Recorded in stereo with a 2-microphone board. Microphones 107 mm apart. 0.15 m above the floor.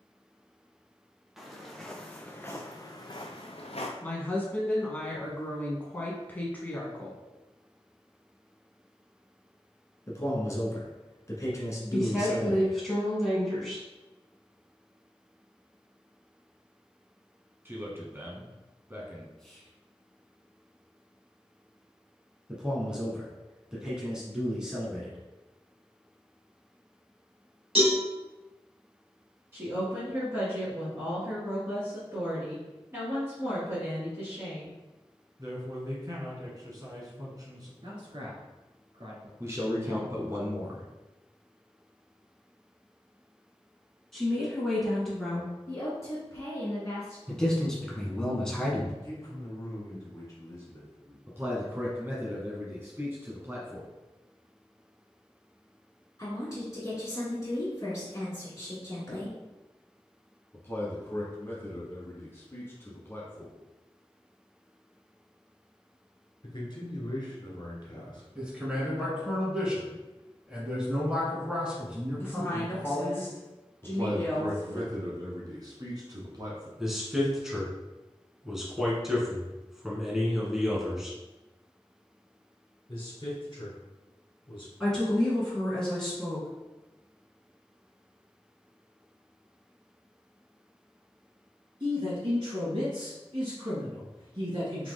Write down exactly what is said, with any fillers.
My husband and I are growing quite patriarchal. The poem was over. The patroness blew the silently external dangers. She looked at them, beckoned. The poem was over. The patroness duly celebrated. She opened her budget with all her robust authority and once more put Annie to shame. Therefore they cannot exercise functions. Not scrap. Cried. We shall recount but one more. She made her way down to Rome. The oak took pay in the vast... The distance between Wilma's hiding... Get from the room into which Elizabeth... Apply the correct method of everyday speech to the platform. I wanted to get you something to eat first, answered she gently. Apply the correct method of everyday speech to the platform. The continuation of our task is commanded by Colonel Bishop, and there's no lack of rascals in your company. Apply the correct method of everyday speech to the platform. This fifth trip was quite different from any of the others. This fifth trip was... I took leave of her as I spoke. He that intromits is criminal. He that intro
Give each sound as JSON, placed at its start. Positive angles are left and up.
{"t": 1.4, "sound": "footsteps", "side_deg": 0, "distance_m": 1.3}
{"t": 4.0, "sound": "a woman speaking", "side_deg": 15, "distance_m": 1.1}
{"t": 10.1, "sound": "a man speaking", "side_deg": 30, "distance_m": 1.3}
{"t": 11.9, "sound": "a woman speaking", "side_deg": 0, "distance_m": 1.4}
{"t": 17.6, "sound": "a man speaking", "side_deg": -20, "distance_m": 1.1}
{"t": 19.4, "sound": "whispering", "side_deg": 5, "distance_m": 1.5}
{"t": 22.5, "sound": "a man speaking", "side_deg": -10, "distance_m": 1.1}
{"t": 27.8, "sound": "a cowbell", "side_deg": -65, "distance_m": 2.0}
{"t": 29.5, "sound": "a woman speaking", "side_deg": -25, "distance_m": 1.8}
{"t": 35.4, "sound": "a man speaking", "side_deg": -35, "distance_m": 1.5}
{"t": 37.8, "sound": "a man speaking", "side_deg": -50, "distance_m": 1.8}
{"t": 39.4, "sound": "a man speaking", "side_deg": -25, "distance_m": 1.2}
{"t": 44.1, "sound": "a woman speaking", "side_deg": 5, "distance_m": 1.4}
{"t": 45.7, "sound": "a woman speaking", "side_deg": 30, "distance_m": 1.5}
{"t": 47.3, "sound": "a man speaking", "side_deg": 5, "distance_m": 1.3}
{"t": 49.0, "sound": "a man speaking", "side_deg": 30, "distance_m": 2.0}
{"t": 51.3, "sound": "a man speaking", "side_deg": -20, "distance_m": 1.1}
{"t": 56.2, "sound": "a woman speaking", "side_deg": 30, "distance_m": 1.9}
{"t": 60.5, "sound": "a man speaking", "side_deg": 25, "distance_m": 1.5}
{"t": 66.4, "sound": "a man speaking", "side_deg": 45, "distance_m": 1.7}
{"t": 68.3, "sound": "a man speaking", "side_deg": -10, "distance_m": 1.6}
{"t": 72.2, "sound": "a woman speaking", "side_deg": 25, "distance_m": 1.9}
{"t": 73.8, "sound": "a man speaking", "side_deg": -40, "distance_m": 1.4}
{"t": 76.8, "sound": "a man speaking", "side_deg": -5, "distance_m": 1.3}
{"t": 82.9, "sound": "a man speaking", "side_deg": 40, "distance_m": 1.8}
{"t": 84.8, "sound": "a woman speaking", "side_deg": 5, "distance_m": 1.9}
{"t": 91.8, "sound": "a man speaking", "side_deg": -50, "distance_m": 1.7}